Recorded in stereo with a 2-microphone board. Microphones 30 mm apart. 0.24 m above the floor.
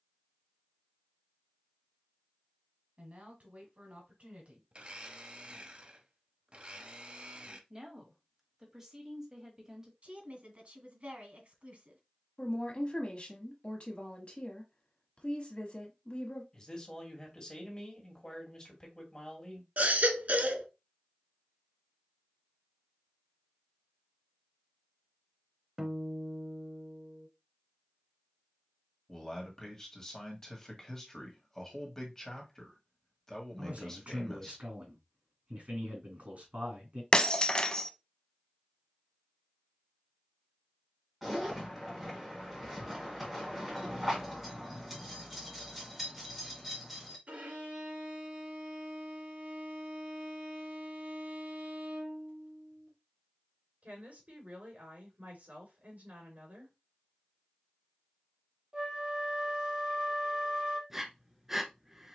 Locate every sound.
3.0 s a woman speaking: 45° right (ahead or behind), 1.4 m
4.7 s a blender: 35° right (ahead or behind), 0.6 m
7.7 s a woman speaking: 15° right (ahead or behind), 1.5 m
10.0 s a woman speaking: 50° right (ahead or behind), 1.6 m
12.4 s a woman speaking: 45° left (ahead or behind), 1.3 m
16.5 s a man speaking: 30° left (ahead or behind), 1.7 m
19.8 s a baby crying: 70° right (ahead or behind), 0.8 m
25.8 s a guitar: 20° right (ahead or behind), 0.7 m
29.1 s a man speaking: 20° left (ahead or behind), 1.4 m
33.6 s a man speaking: 50° right (ahead or behind), 2.5 m
37.1 s breaking glass: 30° left (ahead or behind), 0.5 m
41.2 s a zipper: 5° right (ahead or behind), 2.5 m
47.3 s a violin: 60° right (ahead or behind), 2 m
53.8 s a woman speaking: 60° right (ahead or behind), 3 m
58.7 s a flute: 25° right (ahead or behind), 1.0 m
60.9 s breathing: 15° right (ahead or behind), 0.5 m